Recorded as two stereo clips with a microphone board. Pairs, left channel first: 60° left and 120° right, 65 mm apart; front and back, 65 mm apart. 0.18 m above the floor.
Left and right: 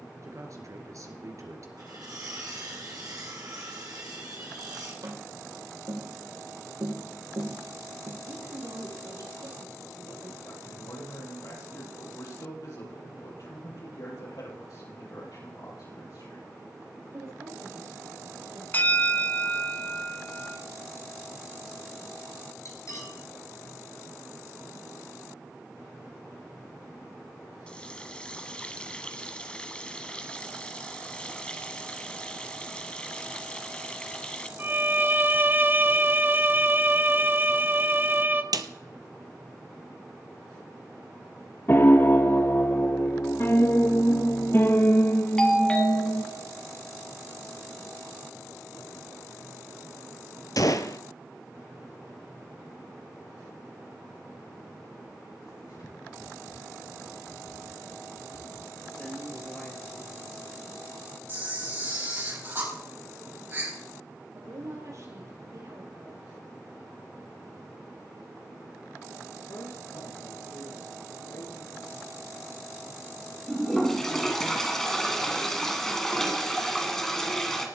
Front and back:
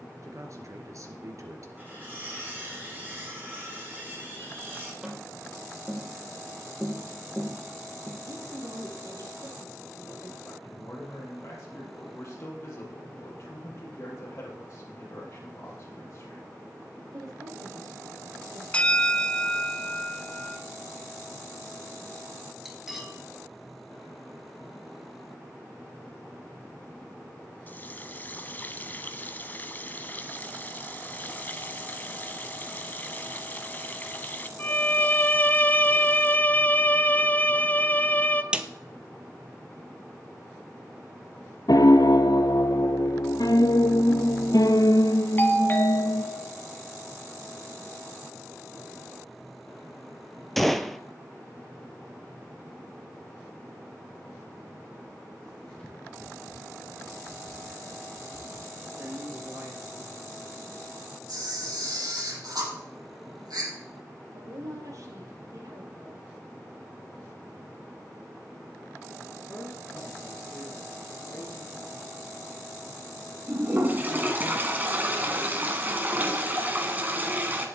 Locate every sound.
0.2 s a man speaking: 150° right, 2.5 m
1.8 s cutlery clinking: 120° right, 4.5 m
5.0 s tapping: 105° right, 3 m
8.2 s a woman speaking: 155° right, 5 m
10.4 s a man speaking: 45° left, 5.5 m
17.1 s a woman speaking: 160° right, 7 m
18.7 s a bell: 50° left, 0.6 m
22.6 s cutlery clinking: 95° left, 1.8 m
27.7 s a running tap: 5° left, 0.9 m
34.6 s a violin: 60° right, 0.6 m
38.5 s a snare drum: 105° right, 0.8 m
41.7 s a piano: 5° left, 0.7 m
45.4 s a doorbell: 5° right, 1.6 m
50.6 s a gunshot: 90° left, 0.7 m
55.4 s writing: 70° left, 5.5 m
59.0 s a man speaking: 130° left, 3.5 m
61.3 s a camera shutter: 175° right, 5.5 m
64.3 s a woman speaking: 150° right, 4 m
69.2 s a man speaking: 65° left, 6 m
73.5 s a toilet flushing: 140° left, 2 m